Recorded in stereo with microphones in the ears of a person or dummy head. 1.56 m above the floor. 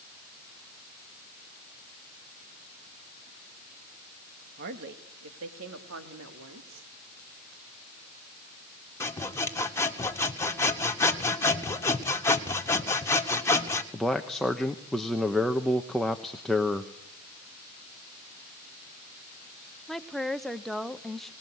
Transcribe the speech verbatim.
Hardly, if they came upon him at once. The black sergeant was in a veritable collapse of terror. My prayers are dull and sh-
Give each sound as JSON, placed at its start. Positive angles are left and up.
{"t": 4.6, "sound": "a woman speaking", "side_deg": -45, "distance_m": 2.0}
{"t": 9.0, "sound": "sawing", "side_deg": 10, "distance_m": 1.6}
{"t": 13.9, "sound": "a man speaking", "side_deg": 5, "distance_m": 1.1}
{"t": 19.9, "sound": "a woman speaking", "side_deg": -5, "distance_m": 0.9}